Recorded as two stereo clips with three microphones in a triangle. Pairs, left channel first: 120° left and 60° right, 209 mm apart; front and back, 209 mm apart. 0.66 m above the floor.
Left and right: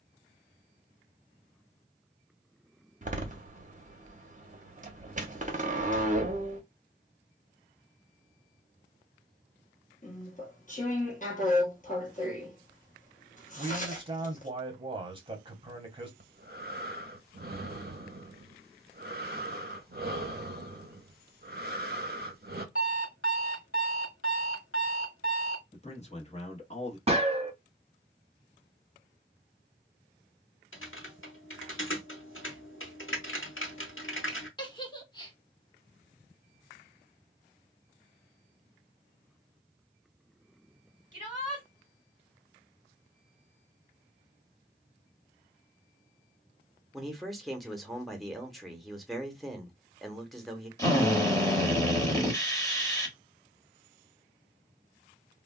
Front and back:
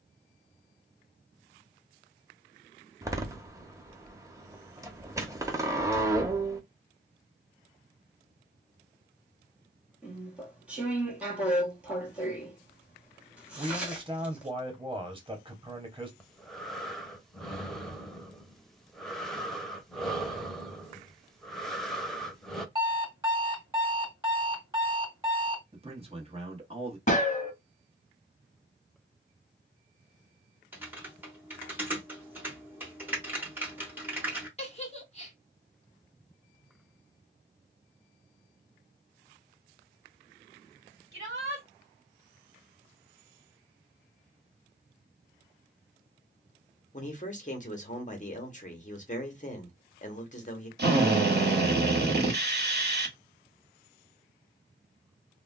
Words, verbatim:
Chewing Apple Part three. We understand why it was that Copernicus... The prince went round all the... When he first came to his home by the elm tree, he was very thin and looked as though he...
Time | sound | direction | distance
3.0 | a door slam | 105° right | 0.6 m
10.0 | chewing | 100° left | 0.9 m
13.6 | a man speaking | 120° right | 1.1 m
16.2 | breathing | 90° right | 0.6 m
22.8 | an alarm clock | 110° left | 1.2 m
25.7 | a man speaking | 145° left | 0.9 m
27.1 | a gunshot | 20° right | 0.8 m
30.7 | typing on a keyboard | 100° left | 0.9 m
34.6 | a giggle | 50° left | 0.7 m
41.1 | a shout | 165° left | 1.4 m
46.9 | a man speaking | 30° left | 0.8 m
50.8 | a drill | 170° right | 1.1 m